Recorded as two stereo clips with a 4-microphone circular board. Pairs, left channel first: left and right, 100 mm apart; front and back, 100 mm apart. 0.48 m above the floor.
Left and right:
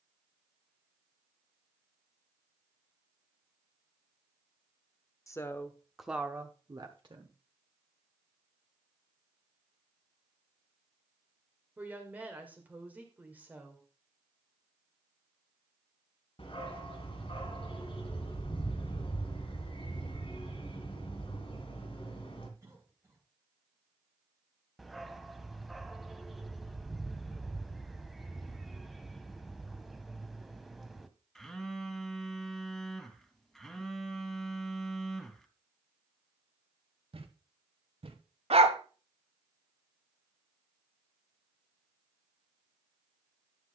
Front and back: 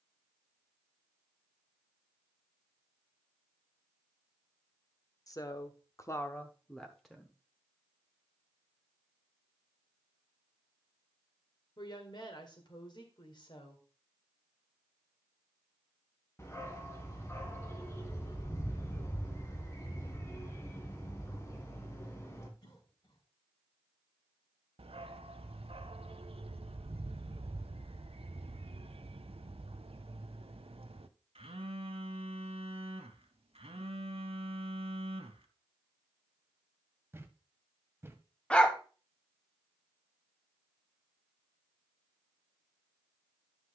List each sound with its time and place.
5.3 s a woman speaking: 40° left, 1.0 m; by 7.3 s 90° right, 1.2 m
11.8 s a woman speaking: 20° right, 1.9 m
16.4 s a dog barking: 65° left, 1.8 m
22.6 s a cough: 30° right, 4 m
24.8 s a dog barking: straight behind, 0.6 m
31.4 s a phone buzzing: straight behind, 0.9 m
37.1 s a thud: 115° right, 0.8 m
38.5 s a dog barking: 80° right, 0.8 m